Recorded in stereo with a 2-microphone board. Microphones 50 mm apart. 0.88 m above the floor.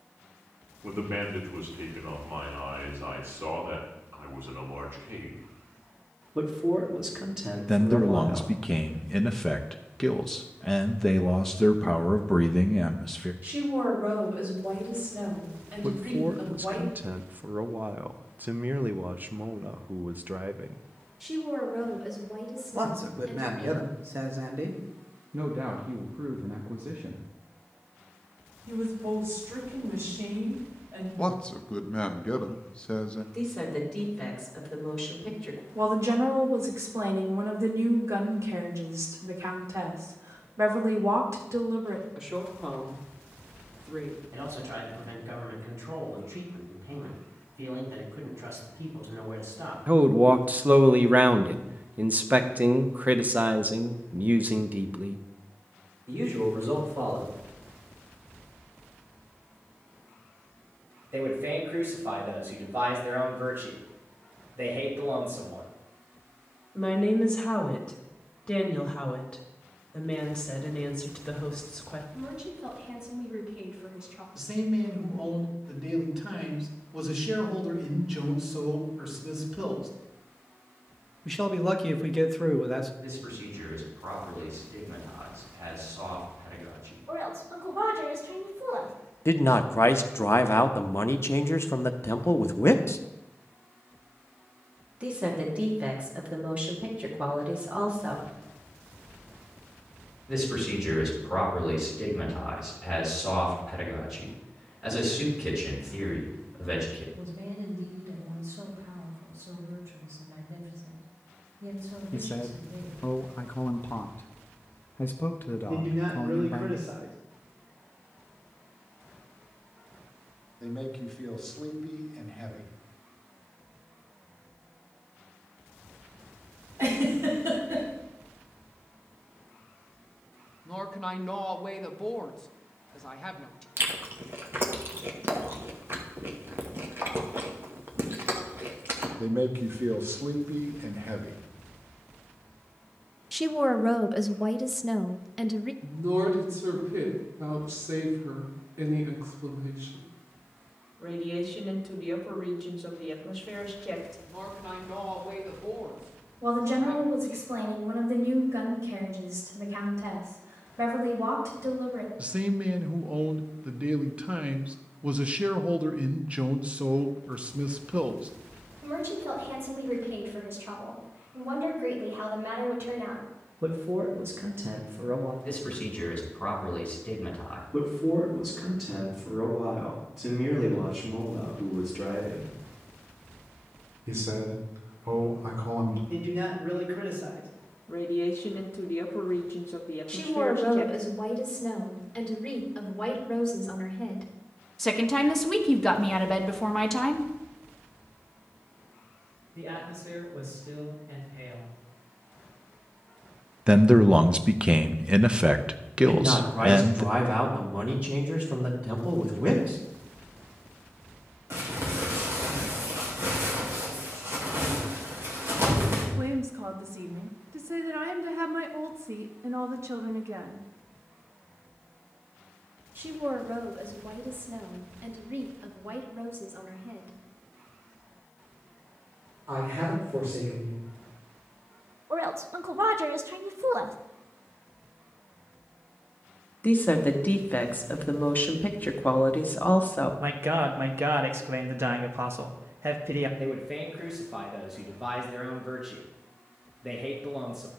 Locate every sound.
0.8 s a man speaking: 60° right (ahead or behind), 2.5 m
6.3 s a man speaking: 15° right (ahead or behind), 1.8 m
7.7 s a man speaking: 5° left (ahead or behind), 0.5 m
13.4 s a woman speaking: 35° right (ahead or behind), 5.5 m
15.8 s a man speaking: 40° right (ahead or behind), 0.6 m
21.2 s a woman speaking: 5° right (ahead or behind), 1.9 m
22.7 s a man speaking: 55° right (ahead or behind), 1.4 m
25.3 s a man speaking: 45° right (ahead or behind), 0.9 m
28.7 s a woman speaking: 65° right (ahead or behind), 4 m
31.2 s a man speaking: 20° left (ahead or behind), 0.7 m
33.3 s a woman speaking: 5° left (ahead or behind), 3.5 m
35.8 s a woman speaking: 80° right, 1.9 m
42.1 s a woman speaking: 10° right (ahead or behind), 1.9 m
44.3 s a man speaking: 80° right, 5 m
49.9 s a man speaking: 35° right (ahead or behind), 0.7 m
56.1 s a man speaking: 75° right (ahead or behind), 3.5 m
61.1 s a man speaking: 50° right (ahead or behind), 4.5 m
66.8 s a woman speaking: 25° left (ahead or behind), 1.2 m
72.1 s a woman speaking: 15° right (ahead or behind), 4 m
74.3 s a man speaking: 5° right (ahead or behind), 3 m
81.2 s a man speaking: centre (ahead or behind), 0.9 m
83.0 s a man speaking: 80° right, 5.5 m
87.1 s a woman speaking: 65° right (ahead or behind), 5.5 m
89.2 s a man speaking: 60° left (ahead or behind), 0.6 m
95.0 s a woman speaking: 25° right (ahead or behind), 2 m
100.3 s a man speaking: 5° right (ahead or behind), 3 m
107.1 s a woman speaking: 75° right (ahead or behind), 4 m
112.1 s a man speaking: 40° left (ahead or behind), 0.5 m
115.7 s a man speaking: 65° right (ahead or behind), 1.1 m
120.6 s a man speaking: 5° left (ahead or behind), 2 m
126.8 s a giggle: 70° right (ahead or behind), 3 m
130.7 s a woman speaking: 10° left (ahead or behind), 0.9 m
133.8 s chewing: 50° right (ahead or behind), 1.0 m
139.2 s a man speaking: 55° right (ahead or behind), 1.2 m
143.3 s a woman speaking: centre (ahead or behind), 0.6 m
145.8 s a woman speaking: 75° right (ahead or behind), 1.9 m
151.0 s a woman speaking: centre (ahead or behind), 2.5 m
154.3 s a woman speaking: 20° right (ahead or behind), 2.5 m
156.4 s a woman speaking: 75° right (ahead or behind), 3 m
162.2 s a man speaking: 25° right (ahead or behind), 0.7 m
168.8 s a woman speaking: 55° right (ahead or behind), 4 m
173.6 s a man speaking: 55° right (ahead or behind), 1.1 m
175.4 s a man speaking: 25° left (ahead or behind), 3.5 m
177.7 s a man speaking: 5° right (ahead or behind), 5 m
184.1 s a man speaking: 70° right (ahead or behind), 2.5 m
186.1 s a man speaking: 45° right (ahead or behind), 4.5 m
187.9 s a woman speaking: 45° left (ahead or behind), 0.8 m
190.1 s a woman speaking: 10° left (ahead or behind), 3.5 m
194.8 s a woman speaking: 5° left (ahead or behind), 1.1 m
199.6 s a man speaking: 65° right (ahead or behind), 4.5 m
203.7 s a man speaking: 20° right (ahead or behind), 0.5 m
206.0 s a man speaking: 30° right (ahead or behind), 1.5 m
211.5 s crumpling: 60° right (ahead or behind), 2.5 m
216.2 s a woman speaking: 65° right (ahead or behind), 1.1 m
222.9 s a woman speaking: 45° right (ahead or behind), 1.4 m
229.5 s a man speaking: 70° right (ahead or behind), 3 m
232.1 s a woman speaking: 65° right (ahead or behind), 0.8 m
236.6 s a woman speaking: 35° left (ahead or behind), 0.9 m
240.2 s a man speaking: 60° right (ahead or behind), 1.0 m
243.4 s a man speaking: 10° right (ahead or behind), 1.3 m